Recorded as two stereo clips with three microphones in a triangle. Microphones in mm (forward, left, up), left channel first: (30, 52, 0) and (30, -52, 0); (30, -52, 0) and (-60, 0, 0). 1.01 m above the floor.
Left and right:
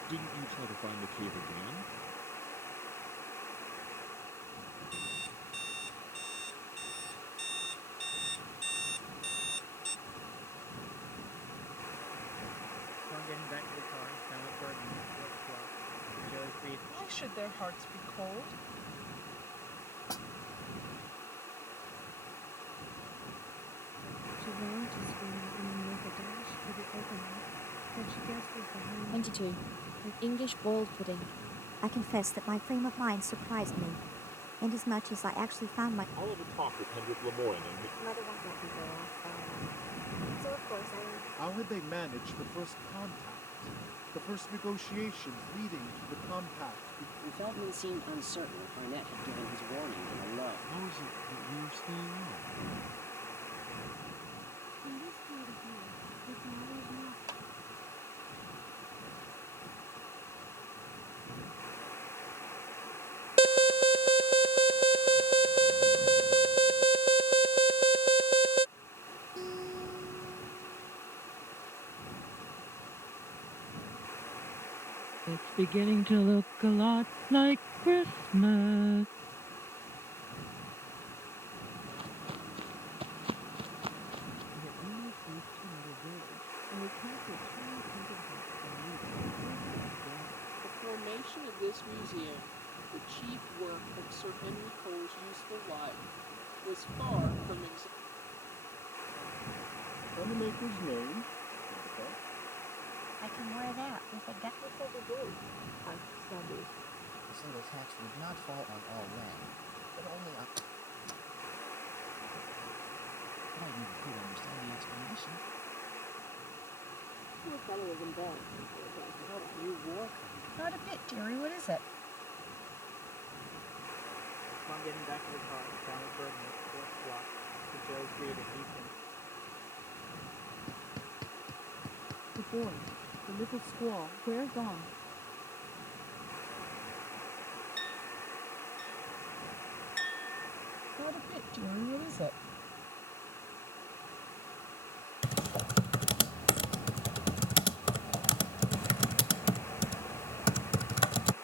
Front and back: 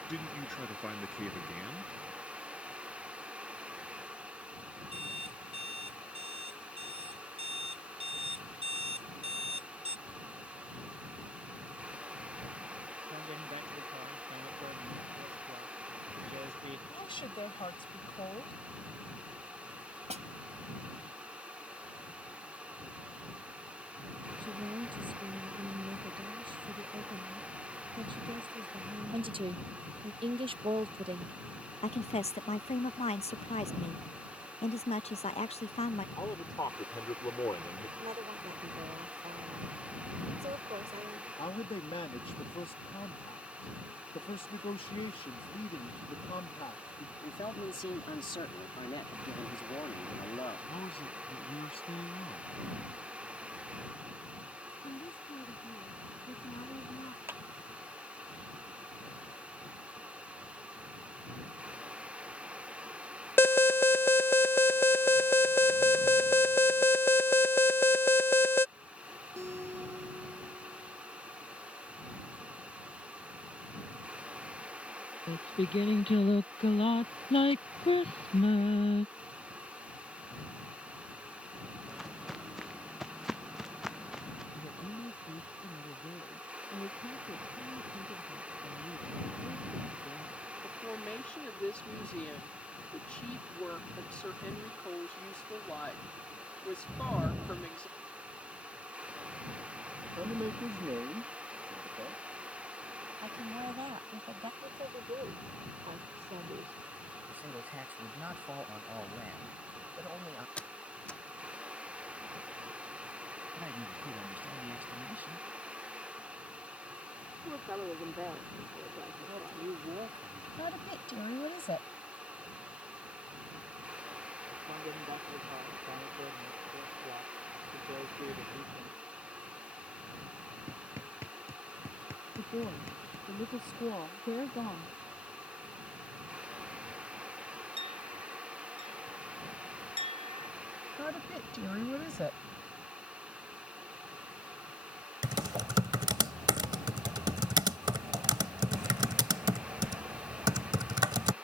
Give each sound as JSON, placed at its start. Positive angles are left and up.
{"t": 0.1, "sound": "a man speaking", "azimuth_deg": -115}
{"t": 4.9, "sound": "an alarm clock", "azimuth_deg": 175}
{"t": 13.1, "sound": "a man speaking", "azimuth_deg": 160}
{"t": 16.9, "sound": "a woman speaking", "azimuth_deg": 5}
{"t": 20.1, "sound": "a snare drum", "azimuth_deg": 145}
{"t": 24.4, "sound": "a woman speaking", "azimuth_deg": -170}
{"t": 29.1, "sound": "a woman speaking", "azimuth_deg": 120}
{"t": 31.8, "sound": "a woman speaking", "azimuth_deg": -25}
{"t": 36.2, "sound": "a man speaking", "azimuth_deg": -80}
{"t": 38.0, "sound": "a woman speaking", "azimuth_deg": 150}
{"t": 41.4, "sound": "a man speaking", "azimuth_deg": 5}
{"t": 47.2, "sound": "a man speaking", "azimuth_deg": -70}
{"t": 50.7, "sound": "a man speaking", "azimuth_deg": -65}
{"t": 54.8, "sound": "a woman speaking", "azimuth_deg": -70}
{"t": 57.3, "sound": "a clap", "azimuth_deg": -140}
{"t": 63.4, "sound": "an alarm", "azimuth_deg": -100}
{"t": 69.4, "sound": "a guitar", "azimuth_deg": -145}
{"t": 75.3, "sound": "singing", "azimuth_deg": -20}
{"t": 81.8, "sound": "footsteps", "azimuth_deg": -120}
{"t": 84.5, "sound": "a woman speaking", "azimuth_deg": -80}
{"t": 90.6, "sound": "a woman speaking", "azimuth_deg": -110}
{"t": 96.9, "sound": "a whoosh", "azimuth_deg": 125}
{"t": 100.2, "sound": "a man speaking", "azimuth_deg": 100}
{"t": 103.2, "sound": "a woman speaking", "azimuth_deg": -170}
{"t": 104.6, "sound": "a woman speaking", "azimuth_deg": 155}
{"t": 107.3, "sound": "a man speaking", "azimuth_deg": -135}
{"t": 110.6, "sound": "a squeak", "azimuth_deg": -105}
{"t": 113.5, "sound": "a man speaking", "azimuth_deg": -135}
{"t": 117.3, "sound": "a woman speaking", "azimuth_deg": 70}
{"t": 119.2, "sound": "a man speaking", "azimuth_deg": 160}
{"t": 120.6, "sound": "a woman speaking", "azimuth_deg": 5}
{"t": 124.7, "sound": "a man speaking", "azimuth_deg": 175}
{"t": 130.7, "sound": "hammering", "azimuth_deg": -140}
{"t": 132.4, "sound": "a woman speaking", "azimuth_deg": 15}
{"t": 137.8, "sound": "a clink", "azimuth_deg": 170}
{"t": 141.0, "sound": "a woman speaking", "azimuth_deg": -110}
{"t": 145.2, "sound": "typing on a keyboard", "azimuth_deg": 110}